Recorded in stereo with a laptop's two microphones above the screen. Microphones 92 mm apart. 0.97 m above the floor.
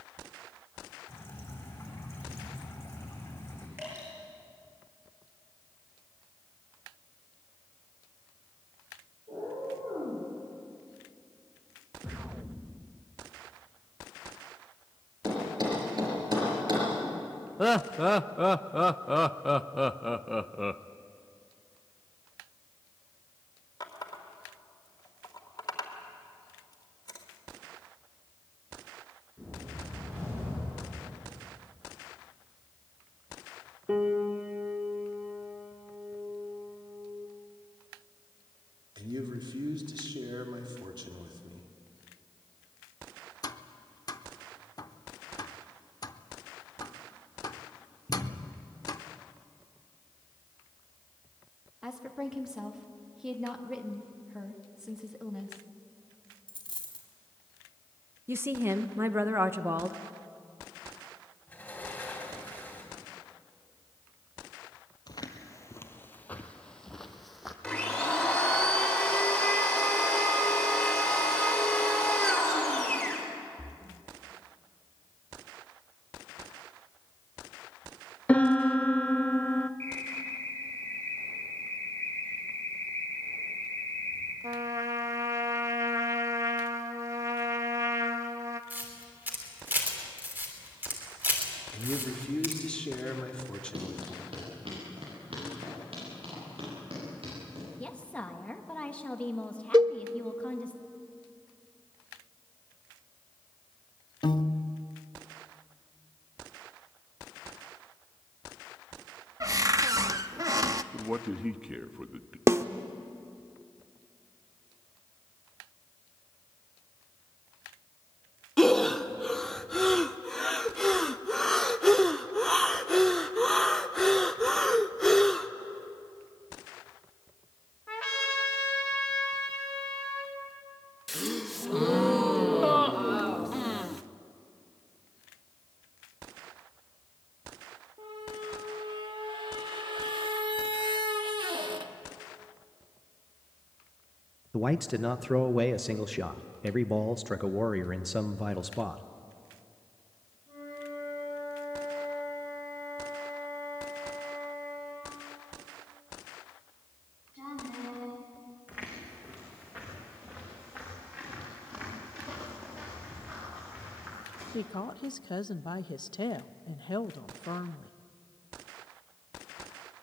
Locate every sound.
1.1 s dripping: 25° left (ahead or behind), 10 m
3.8 s dripping: 25° right (ahead or behind), 8.5 m
9.3 s a cat meowing: 85° right, 8 m
12.0 s an explosion: 15° right (ahead or behind), 0.5 m
15.2 s a thud: 50° right (ahead or behind), 5.5 m
17.6 s laughter: centre (ahead or behind), 0.5 m
23.8 s a running tap: 45° left (ahead or behind), 1.8 m
29.4 s a whoosh: 30° right (ahead or behind), 9 m
33.9 s a piano: 15° right (ahead or behind), 1.0 m
39.0 s a man speaking: 55° right (ahead or behind), 1.9 m
43.4 s tapping: 45° left (ahead or behind), 0.7 m
48.1 s a cupboard door: 5° right (ahead or behind), 7.5 m
51.8 s a woman speaking: 5° right (ahead or behind), 1.3 m
56.5 s a dropped coin: 55° left (ahead or behind), 3.5 m
58.3 s a woman speaking: 30° right (ahead or behind), 0.9 m
61.5 s a sliding door: 15° left (ahead or behind), 3 m
65.1 s footsteps: 50° left (ahead or behind), 1.7 m; by 67.5 s 5° right (ahead or behind), 2.5 m
67.6 s a blender: 10° left (ahead or behind), 3.5 m
73.6 s a splash: 60° right (ahead or behind), 1.1 m
78.3 s a piano: 15° left (ahead or behind), 0.9 m
79.8 s an alarm: 25° left (ahead or behind), 8 m
84.4 s a trumpet: 35° right (ahead or behind), 1.4 m
88.7 s a camera shutter: 20° right (ahead or behind), 3 m
91.7 s a man speaking: 10° left (ahead or behind), 2.5 m
93.8 s running footsteps: 85° right, 8.5 m; by 97.7 s 80° right, 13 m
97.8 s a woman speaking: 15° left (ahead or behind), 1.2 m
99.7 s a cowbell: 50° right (ahead or behind), 0.7 m
104.2 s a piano: 55° left (ahead or behind), 0.6 m
109.4 s a cupboard door: 40° right (ahead or behind), 0.7 m
110.9 s a man speaking: 10° right (ahead or behind), 1.0 m
112.5 s a snare drum: 30° right (ahead or behind), 0.6 m
118.6 s breathing: 5° left (ahead or behind), 0.7 m
127.9 s a trumpet: 10° left (ahead or behind), 2.5 m
131.1 s a gasp: centre (ahead or behind), 0.7 m
138.0 s a squeak: 60° right (ahead or behind), 1.3 m
144.5 s a man speaking: centre (ahead or behind), 0.6 m
150.5 s a flute: 45° right (ahead or behind), 6 m
157.3 s a woman speaking: 20° right (ahead or behind), 9 m
158.7 s footsteps: 15° right (ahead or behind), 4 m; by 164.4 s 25° right (ahead or behind), 12 m
164.5 s a woman speaking: 55° left (ahead or behind), 0.5 m